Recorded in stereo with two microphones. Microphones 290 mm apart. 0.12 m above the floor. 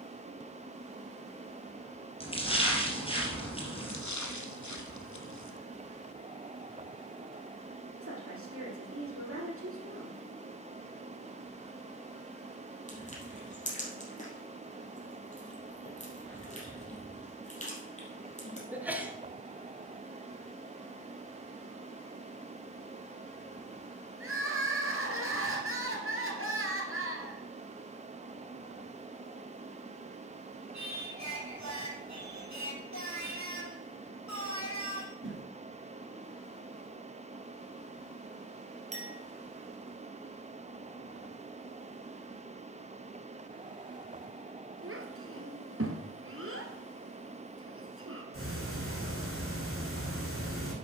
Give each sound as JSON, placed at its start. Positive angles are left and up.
{"t": 2.2, "sound": "a splash", "side_deg": 20, "distance_m": 3.5}
{"t": 3.8, "sound": "a splash", "side_deg": 80, "distance_m": 1.1}
{"t": 8.0, "sound": "a woman speaking", "side_deg": -50, "distance_m": 5.5}
{"t": 12.9, "sound": "crushing", "side_deg": 25, "distance_m": 4.0}
{"t": 18.7, "sound": "a sneeze", "side_deg": -5, "distance_m": 2.0}
{"t": 24.2, "sound": "crying", "side_deg": -45, "distance_m": 2.5}
{"t": 30.7, "sound": "singing", "side_deg": -70, "distance_m": 3.5}
{"t": 35.2, "sound": "a whoosh", "side_deg": -40, "distance_m": 1.9}
{"t": 38.9, "sound": "a clink", "side_deg": -25, "distance_m": 2.5}
{"t": 44.8, "sound": "a child speaking", "side_deg": -50, "distance_m": 2.0}
{"t": 48.3, "sound": "ticking", "side_deg": 45, "distance_m": 3.5}